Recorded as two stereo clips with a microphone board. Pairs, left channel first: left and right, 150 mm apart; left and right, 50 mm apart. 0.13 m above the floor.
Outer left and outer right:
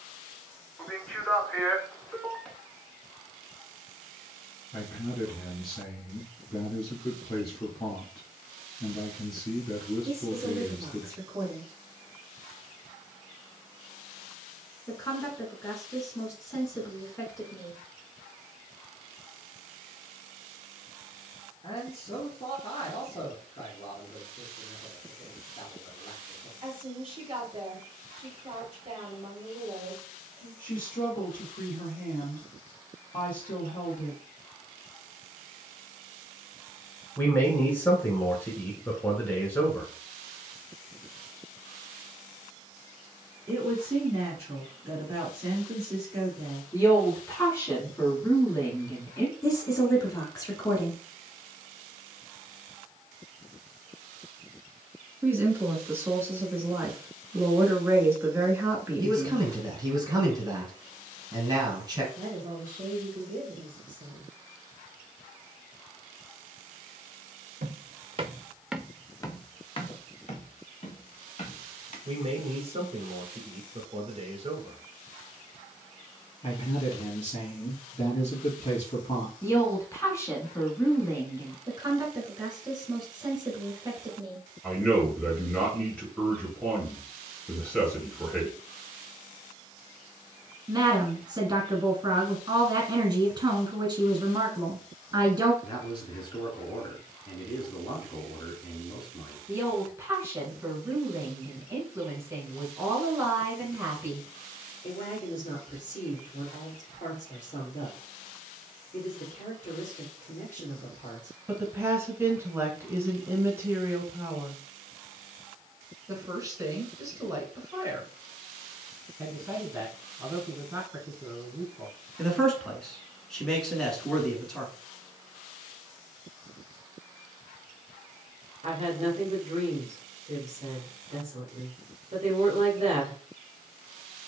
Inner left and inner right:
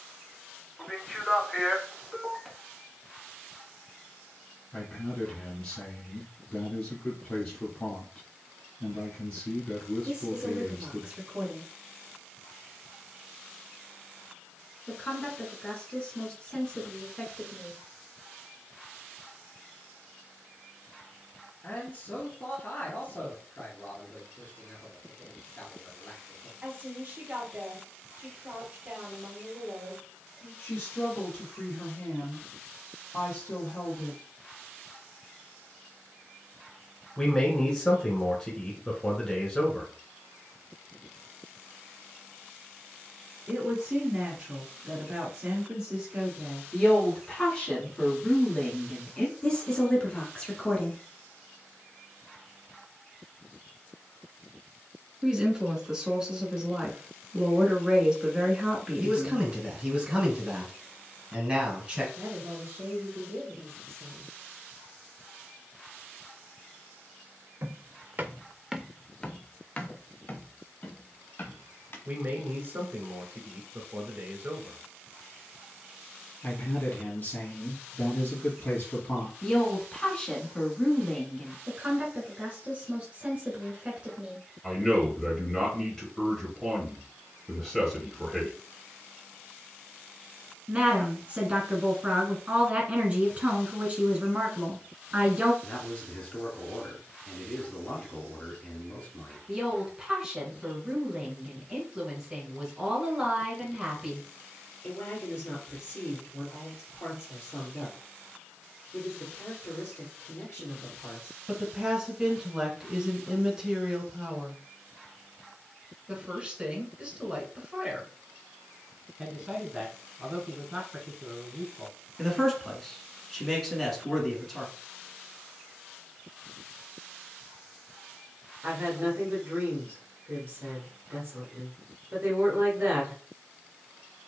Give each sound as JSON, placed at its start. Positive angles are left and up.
{"t": 0.8, "sound": "a man speaking", "side_deg": 5, "distance_m": 1.1}
{"t": 4.7, "sound": "a man speaking", "side_deg": 30, "distance_m": 1.7}
{"t": 10.1, "sound": "a woman speaking", "side_deg": -20, "distance_m": 1.9}
{"t": 14.9, "sound": "a woman speaking", "side_deg": 20, "distance_m": 1.5}
{"t": 21.6, "sound": "a man speaking", "side_deg": 40, "distance_m": 2.5}
{"t": 26.6, "sound": "a woman speaking", "side_deg": -35, "distance_m": 2.5}
{"t": 30.6, "sound": "a woman speaking", "side_deg": 65, "distance_m": 3.0}
{"t": 37.2, "sound": "a man speaking", "side_deg": 15, "distance_m": 1.2}
{"t": 43.5, "sound": "a woman speaking", "side_deg": -20, "distance_m": 1.8}
{"t": 46.7, "sound": "a woman speaking", "side_deg": 20, "distance_m": 1.5}
{"t": 49.4, "sound": "a woman speaking", "side_deg": 25, "distance_m": 1.3}
{"t": 55.2, "sound": "a woman speaking", "side_deg": -15, "distance_m": 1.2}
{"t": 59.0, "sound": "a man speaking", "side_deg": -25, "distance_m": 1.7}
{"t": 62.2, "sound": "a woman speaking", "side_deg": -55, "distance_m": 2.5}
{"t": 67.6, "sound": "footsteps", "side_deg": -65, "distance_m": 0.8}
{"t": 72.0, "sound": "a man speaking", "side_deg": -40, "distance_m": 1.4}
{"t": 76.4, "sound": "a man speaking", "side_deg": 45, "distance_m": 2.0}
{"t": 79.4, "sound": "a woman speaking", "side_deg": 20, "distance_m": 1.1}
{"t": 81.7, "sound": "a woman speaking", "side_deg": -25, "distance_m": 1.2}
{"t": 84.6, "sound": "a man speaking", "side_deg": 5, "distance_m": 1.7}
{"t": 90.7, "sound": "a woman speaking", "side_deg": -25, "distance_m": 1.5}
{"t": 95.6, "sound": "a man speaking", "side_deg": 30, "distance_m": 1.5}
{"t": 99.5, "sound": "a woman speaking", "side_deg": -15, "distance_m": 1.5}
{"t": 104.8, "sound": "a man speaking", "side_deg": 55, "distance_m": 2.5}
{"t": 111.5, "sound": "a woman speaking", "side_deg": -15, "distance_m": 1.2}
{"t": 116.1, "sound": "a woman speaking", "side_deg": -20, "distance_m": 1.2}
{"t": 119.2, "sound": "a man speaking", "side_deg": -15, "distance_m": 1.5}
{"t": 122.2, "sound": "a man speaking", "side_deg": 5, "distance_m": 1.2}
{"t": 128.6, "sound": "a woman speaking", "side_deg": -45, "distance_m": 1.9}